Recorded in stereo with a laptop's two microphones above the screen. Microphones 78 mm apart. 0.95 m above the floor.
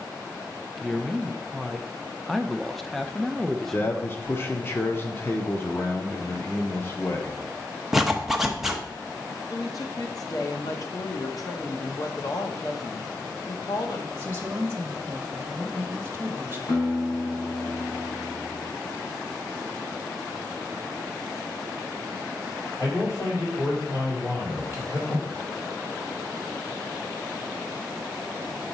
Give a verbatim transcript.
Dear me, why, I've lost half an hour with you. Dad was pushing chairs and tables around in an aimless way. It took next day a much earlier train and wasn't at all pleasant. And Paul and Sister Anson came from home and these tables. I don't find it worth my while to help.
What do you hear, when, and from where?
0.8 s a man speaking: 5° left (ahead or behind), 0.5 m
3.7 s a man speaking: 30° left (ahead or behind), 0.9 m
7.9 s a zipper: 5° right (ahead or behind), 0.9 m
9.5 s a woman speaking: 50° left (ahead or behind), 1.0 m
14.2 s a woman speaking: 25° right (ahead or behind), 1.5 m
16.7 s a guitar: 85° left, 3 m
22.8 s a man speaking: 45° left (ahead or behind), 3 m
25.1 s breathing: 55° left (ahead or behind), 1.2 m